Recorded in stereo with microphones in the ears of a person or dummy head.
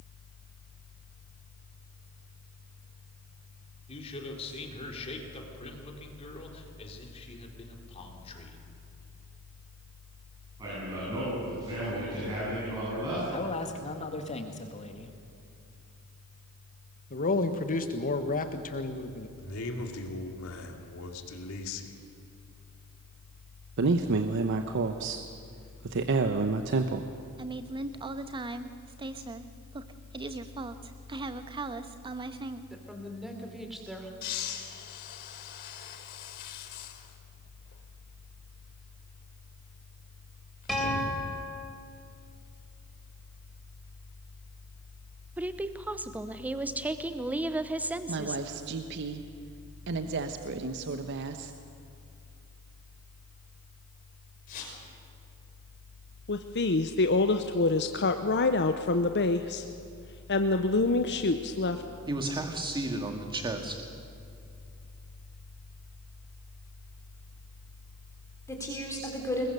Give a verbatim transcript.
You should have seen her shake the prim-looking girl as if she had been a palm tree. I do not know if the family did have any honor left. I will ask none other thing, said the lady. The rolling produced a more rapid turning movement. The name of the old man was De Lacy. Beneath me lay my corpse, with the arrow in my temple. I made lint all the time. Stay, sir. Look, it is your fault. I have a callus on my finger. From the neck of each there... Would it be possible that he was taking leave of his senses? My wife's G P, an exasperating sort of ass. With these, the oldest wood is cut right out from the base, and the blooming shoots left. He was half seated on the chest. The tears of the good and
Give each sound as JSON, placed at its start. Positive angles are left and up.
{"t": 3.9, "sound": "a man speaking", "side_deg": 35, "distance_m": 4.0}
{"t": 10.6, "sound": "a man speaking", "side_deg": -25, "distance_m": 9.5}
{"t": 13.3, "sound": "a man speaking", "side_deg": 35, "distance_m": 1.9}
{"t": 17.1, "sound": "a man speaking", "side_deg": 45, "distance_m": 1.5}
{"t": 19.4, "sound": "a man speaking", "side_deg": 80, "distance_m": 2.5}
{"t": 23.8, "sound": "a man speaking", "side_deg": -60, "distance_m": 1.0}
{"t": 27.4, "sound": "a woman speaking", "side_deg": -25, "distance_m": 1.0}
{"t": 32.7, "sound": "a woman speaking", "side_deg": 0, "distance_m": 3.0}
{"t": 34.2, "sound": "breathing", "side_deg": 50, "distance_m": 1.7}
{"t": 40.7, "sound": "a guitar", "side_deg": 0, "distance_m": 3.5}
{"t": 45.4, "sound": "a woman speaking", "side_deg": -10, "distance_m": 0.9}
{"t": 48.1, "sound": "a woman speaking", "side_deg": -60, "distance_m": 1.1}
{"t": 54.5, "sound": "a whoosh", "side_deg": 50, "distance_m": 6.0}
{"t": 56.3, "sound": "a woman speaking", "side_deg": 50, "distance_m": 0.8}
{"t": 62.1, "sound": "a man speaking", "side_deg": -20, "distance_m": 2.0}
{"t": 68.5, "sound": "a woman speaking", "side_deg": 15, "distance_m": 3.5}